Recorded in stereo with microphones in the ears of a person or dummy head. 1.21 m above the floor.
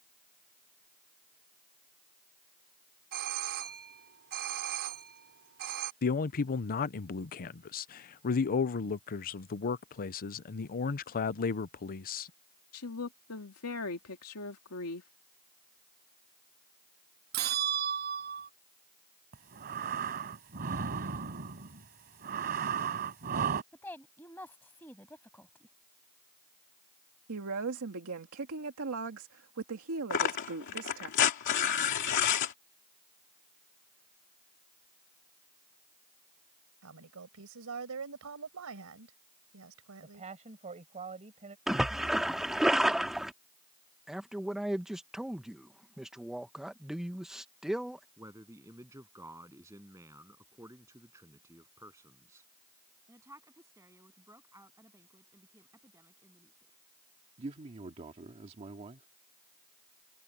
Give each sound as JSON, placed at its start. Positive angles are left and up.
{"t": 3.1, "sound": "a doorbell", "side_deg": -60}
{"t": 6.0, "sound": "a man speaking", "side_deg": 40}
{"t": 12.7, "sound": "a woman speaking", "side_deg": 75}
{"t": 17.3, "sound": "a bell", "side_deg": -50}
{"t": 19.3, "sound": "breathing", "side_deg": -45}
{"t": 23.7, "sound": "a woman speaking", "side_deg": 10}
{"t": 27.3, "sound": "a woman speaking", "side_deg": -70}
{"t": 30.1, "sound": "tearing paper", "side_deg": 55}
{"t": 36.8, "sound": "a woman speaking", "side_deg": -80}
{"t": 40.0, "sound": "a man speaking", "side_deg": -30}
{"t": 41.7, "sound": "a splash", "side_deg": 0}
{"t": 44.1, "sound": "a man speaking", "side_deg": 0}
{"t": 48.2, "sound": "a man speaking", "side_deg": -10}
{"t": 53.1, "sound": "a woman speaking", "side_deg": -10}
{"t": 57.4, "sound": "a man speaking", "side_deg": -35}